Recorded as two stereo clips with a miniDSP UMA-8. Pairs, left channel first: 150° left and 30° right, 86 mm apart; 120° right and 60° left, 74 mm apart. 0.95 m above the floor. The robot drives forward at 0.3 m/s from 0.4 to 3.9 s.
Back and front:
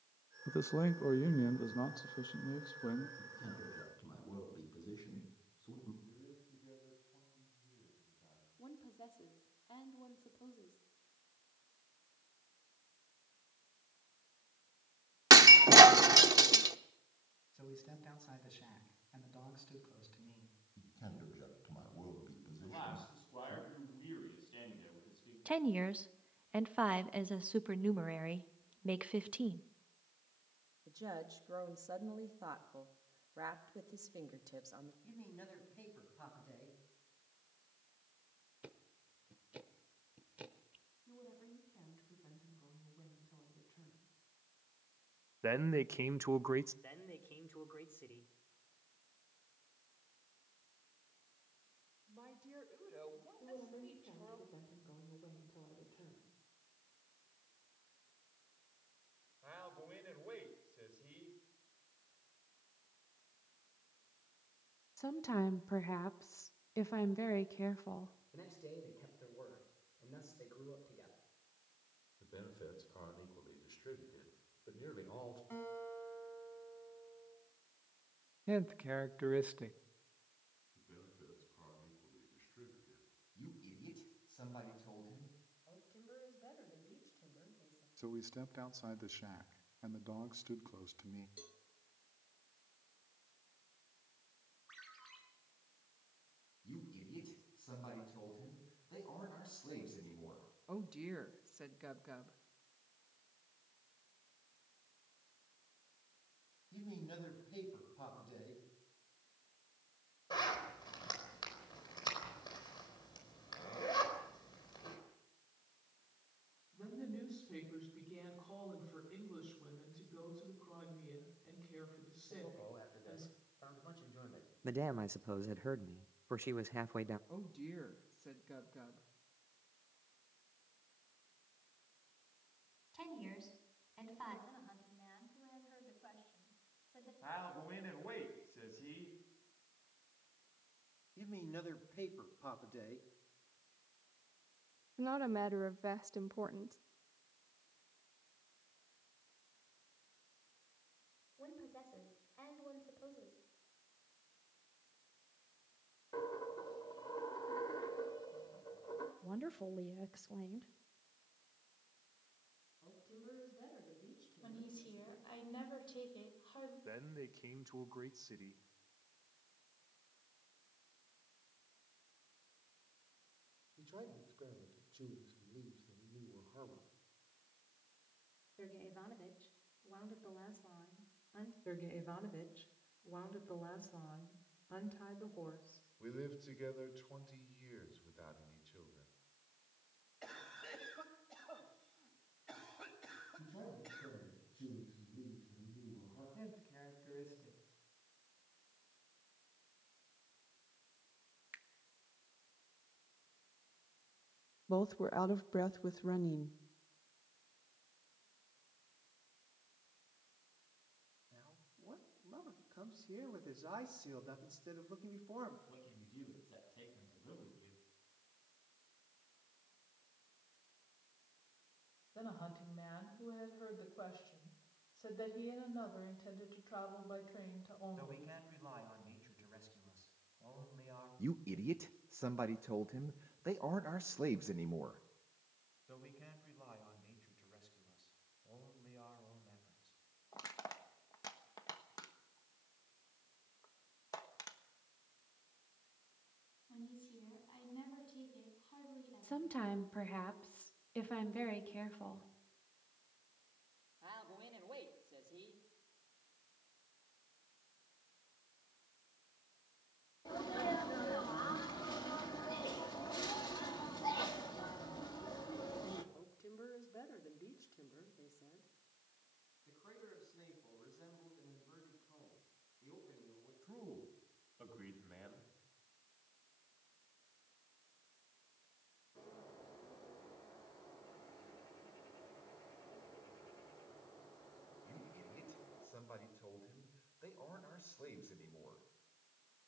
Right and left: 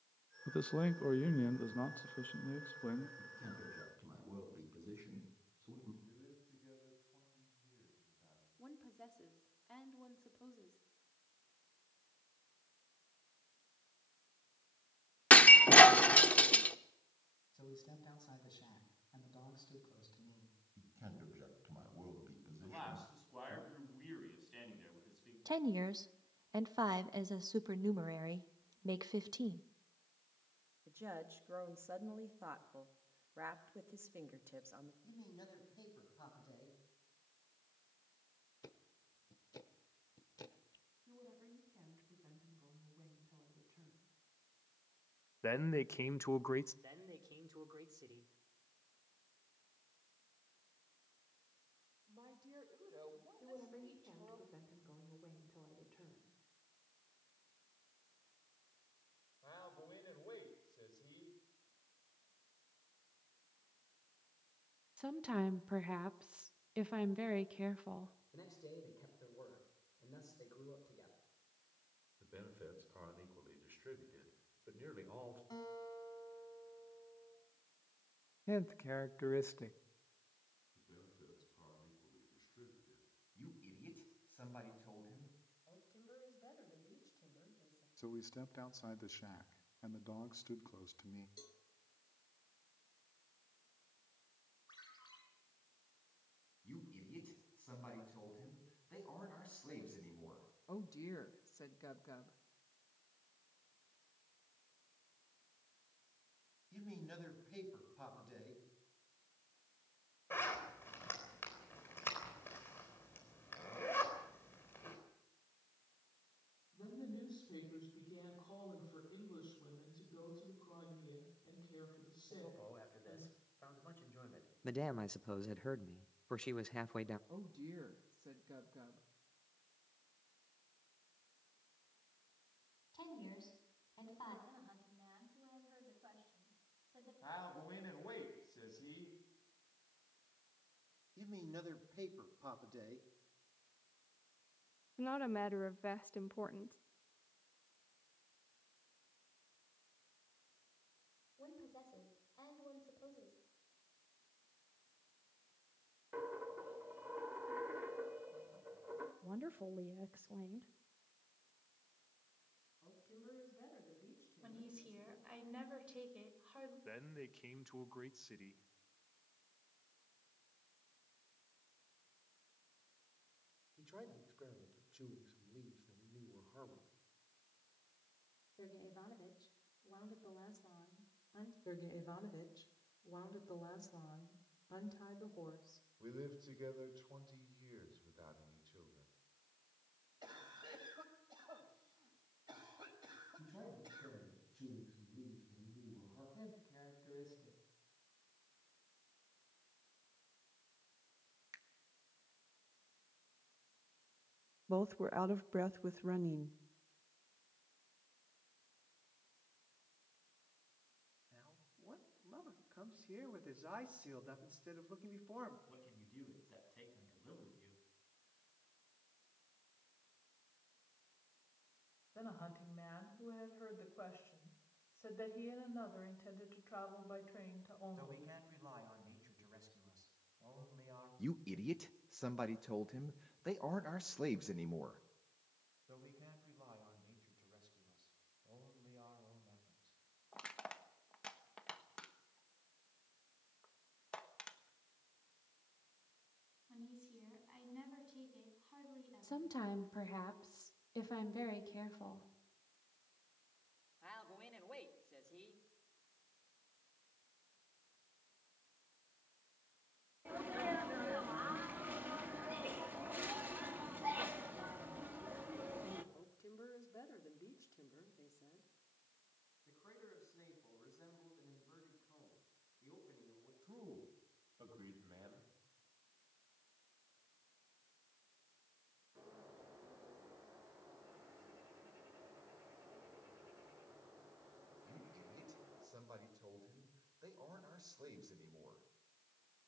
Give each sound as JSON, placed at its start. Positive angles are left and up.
{"t": 0.5, "sound": "a man speaking", "azimuth_deg": 175, "distance_m": 0.5}
{"t": 3.2, "sound": "a man speaking", "azimuth_deg": 110, "distance_m": 10.0}
{"t": 6.0, "sound": "a man speaking", "azimuth_deg": 160, "distance_m": 6.5}
{"t": 8.6, "sound": "a woman speaking", "azimuth_deg": 160, "distance_m": 2.0}
{"t": 15.3, "sound": "breaking glass", "azimuth_deg": -55, "distance_m": 0.7}
{"t": 17.5, "sound": "a man speaking", "azimuth_deg": -130, "distance_m": 7.5}
{"t": 20.8, "sound": "a man speaking", "azimuth_deg": 105, "distance_m": 4.5}
{"t": 22.6, "sound": "a man speaking", "azimuth_deg": 145, "distance_m": 8.0}
{"t": 25.4, "sound": "a woman speaking", "azimuth_deg": 45, "distance_m": 0.8}
{"t": 30.9, "sound": "a woman speaking", "azimuth_deg": 10, "distance_m": 1.7}
{"t": 35.0, "sound": "a man speaking", "azimuth_deg": -140, "distance_m": 7.0}
{"t": 38.6, "sound": "ticking", "azimuth_deg": -100, "distance_m": 1.0}
{"t": 41.1, "sound": "a woman speaking", "azimuth_deg": 100, "distance_m": 7.0}
{"t": 45.4, "sound": "a man speaking", "azimuth_deg": -80, "distance_m": 0.5}
{"t": 46.8, "sound": "a man speaking", "azimuth_deg": 85, "distance_m": 2.0}
{"t": 52.1, "sound": "a woman speaking", "azimuth_deg": 45, "distance_m": 5.5}
{"t": 53.4, "sound": "a woman speaking", "azimuth_deg": 155, "distance_m": 4.0}
{"t": 59.4, "sound": "a man speaking", "azimuth_deg": -105, "distance_m": 5.0}
{"t": 65.0, "sound": "a woman speaking", "azimuth_deg": 125, "distance_m": 0.8}
{"t": 68.3, "sound": "a man speaking", "azimuth_deg": -155, "distance_m": 4.0}
{"t": 72.2, "sound": "a man speaking", "azimuth_deg": 120, "distance_m": 4.5}
{"t": 75.5, "sound": "a guitar", "azimuth_deg": -145, "distance_m": 3.5}
{"t": 78.5, "sound": "a man speaking", "azimuth_deg": -95, "distance_m": 0.9}
{"t": 80.8, "sound": "a man speaking", "azimuth_deg": -145, "distance_m": 9.0}
{"t": 83.3, "sound": "a man speaking", "azimuth_deg": 175, "distance_m": 6.5}
{"t": 85.7, "sound": "a woman speaking", "azimuth_deg": -160, "distance_m": 5.0}
{"t": 88.0, "sound": "a man speaking", "azimuth_deg": -80, "distance_m": 1.2}
{"t": 91.4, "sound": "a cowbell", "azimuth_deg": -100, "distance_m": 1.8}
{"t": 94.7, "sound": "a ringtone", "azimuth_deg": -125, "distance_m": 9.5}
{"t": 96.6, "sound": "a man speaking", "azimuth_deg": 170, "distance_m": 9.5}
{"t": 100.7, "sound": "a woman speaking", "azimuth_deg": -110, "distance_m": 1.3}
{"t": 106.7, "sound": "a man speaking", "azimuth_deg": 155, "distance_m": 6.0}
{"t": 110.3, "sound": "a zipper", "azimuth_deg": 180, "distance_m": 4.0}
{"t": 116.7, "sound": "a woman speaking", "azimuth_deg": -125, "distance_m": 8.5}
{"t": 122.3, "sound": "a man speaking", "azimuth_deg": 180, "distance_m": 5.0}
{"t": 124.6, "sound": "a man speaking", "azimuth_deg": -50, "distance_m": 0.5}
{"t": 127.3, "sound": "a woman speaking", "azimuth_deg": 60, "distance_m": 1.3}
{"t": 132.9, "sound": "a woman speaking", "azimuth_deg": -120, "distance_m": 8.0}
{"t": 134.4, "sound": "a woman speaking", "azimuth_deg": 80, "distance_m": 7.5}
{"t": 137.2, "sound": "a man speaking", "azimuth_deg": -150, "distance_m": 6.5}
{"t": 141.2, "sound": "a man speaking", "azimuth_deg": 90, "distance_m": 1.9}
{"t": 145.0, "sound": "a woman speaking", "azimuth_deg": -60, "distance_m": 0.5}
{"t": 151.4, "sound": "a woman speaking", "azimuth_deg": -145, "distance_m": 4.5}
{"t": 156.1, "sound": "a dropped coin", "azimuth_deg": 120, "distance_m": 1.7}
{"t": 159.2, "sound": "a woman speaking", "azimuth_deg": 65, "distance_m": 0.6}
{"t": 162.8, "sound": "a woman speaking", "azimuth_deg": 180, "distance_m": 8.5}
{"t": 164.4, "sound": "a woman speaking", "azimuth_deg": 135, "distance_m": 5.0}
{"t": 166.8, "sound": "a man speaking", "azimuth_deg": -25, "distance_m": 1.1}
{"t": 173.8, "sound": "a man speaking", "azimuth_deg": -20, "distance_m": 3.0}
{"t": 178.6, "sound": "a woman speaking", "azimuth_deg": -140, "distance_m": 3.0}
{"t": 181.7, "sound": "a woman speaking", "azimuth_deg": -140, "distance_m": 3.0}
{"t": 186.0, "sound": "a man speaking", "azimuth_deg": 60, "distance_m": 4.5}
{"t": 190.2, "sound": "a cough", "azimuth_deg": 65, "distance_m": 6.5}
{"t": 193.4, "sound": "a man speaking", "azimuth_deg": 150, "distance_m": 8.0}
{"t": 196.3, "sound": "a man speaking", "azimuth_deg": -145, "distance_m": 6.0}
{"t": 201.5, "sound": "a finger snap", "azimuth_deg": 35, "distance_m": 1.2}
{"t": 204.7, "sound": "a woman speaking", "azimuth_deg": 115, "distance_m": 0.6}
{"t": 211.3, "sound": "a man speaking", "azimuth_deg": -10, "distance_m": 2.5}
{"t": 215.7, "sound": "a man speaking", "azimuth_deg": 160, "distance_m": 8.5}
{"t": 222.2, "sound": "a woman speaking", "azimuth_deg": -175, "distance_m": 4.5}
{"t": 228.0, "sound": "a man speaking", "azimuth_deg": 25, "distance_m": 6.5}
{"t": 231.2, "sound": "a man speaking", "azimuth_deg": -20, "distance_m": 0.7}
{"t": 235.9, "sound": "a man speaking", "azimuth_deg": 60, "distance_m": 5.5}
{"t": 240.3, "sound": "crushing", "azimuth_deg": 165, "distance_m": 1.3}
{"t": 246.7, "sound": "a woman speaking", "azimuth_deg": 140, "distance_m": 8.5}
{"t": 249.2, "sound": "a woman speaking", "azimuth_deg": -140, "distance_m": 1.9}
{"t": 254.0, "sound": "a man speaking", "azimuth_deg": -40, "distance_m": 3.0}
{"t": 260.2, "sound": "a sneeze", "azimuth_deg": 120, "distance_m": 1.9}
{"t": 266.1, "sound": "a woman speaking", "azimuth_deg": -160, "distance_m": 2.0}
{"t": 269.7, "sound": "a man speaking", "azimuth_deg": -170, "distance_m": 8.0}
{"t": 273.6, "sound": "a man speaking", "azimuth_deg": 55, "distance_m": 5.5}
{"t": 279.1, "sound": "a bird", "azimuth_deg": 115, "distance_m": 8.0}
{"t": 284.9, "sound": "a man speaking", "azimuth_deg": 85, "distance_m": 4.0}